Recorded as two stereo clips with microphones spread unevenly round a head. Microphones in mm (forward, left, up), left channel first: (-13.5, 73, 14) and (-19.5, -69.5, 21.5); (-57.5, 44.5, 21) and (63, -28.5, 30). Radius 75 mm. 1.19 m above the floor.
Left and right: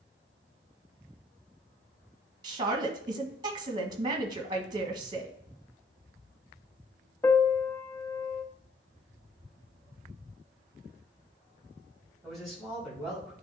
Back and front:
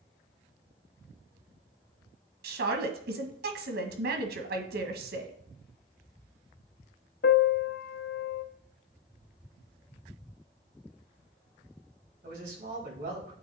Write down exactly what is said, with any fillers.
Charlotte is an excellent manager, I dare say. It was a small but well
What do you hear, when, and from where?
2.4 s a woman speaking: 30° right, 1.5 m
7.2 s a piano: 165° left, 0.5 m
12.2 s a man speaking: straight ahead, 4 m